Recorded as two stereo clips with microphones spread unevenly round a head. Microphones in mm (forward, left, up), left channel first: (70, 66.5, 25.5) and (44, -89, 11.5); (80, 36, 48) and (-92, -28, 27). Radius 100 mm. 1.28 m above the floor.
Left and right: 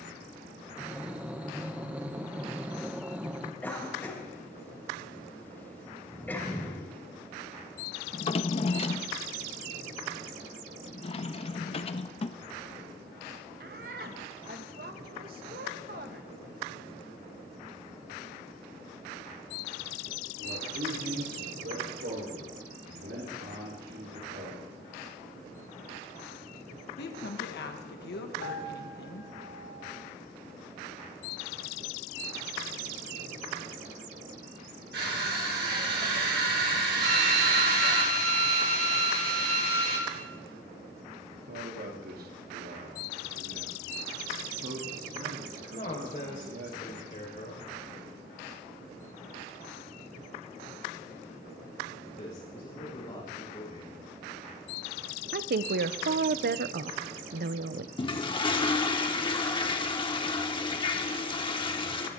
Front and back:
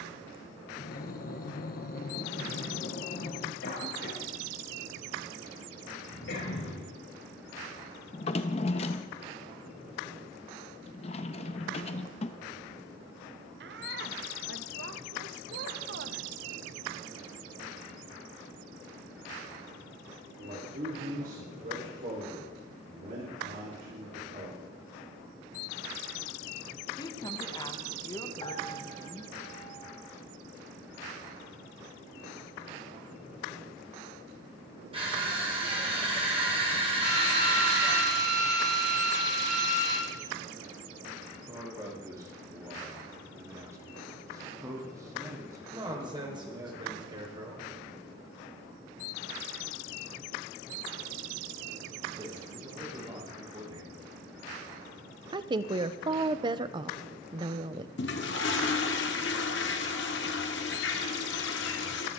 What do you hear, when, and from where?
0.8 s breathing: 20° right, 1.5 m
3.6 s a cough: 5° left, 6.5 m
8.1 s a drawer: 55° left, 0.6 m
13.6 s a woman speaking: 140° right, 1.5 m
20.4 s a man speaking: 115° right, 3.5 m
27.0 s a woman speaking: 90° left, 1.8 m
28.4 s a piano: 85° left, 2.5 m
34.9 s crushing: 100° right, 3.5 m
37.0 s a drill: 50° right, 10 m
41.3 s a man speaking: 85° right, 2.5 m
45.7 s a man speaking: 135° left, 4 m
52.2 s a man speaking: 135° left, 7.5 m
55.3 s a woman speaking: 95° right, 0.6 m
58.0 s a toilet flushing: 30° left, 1.4 m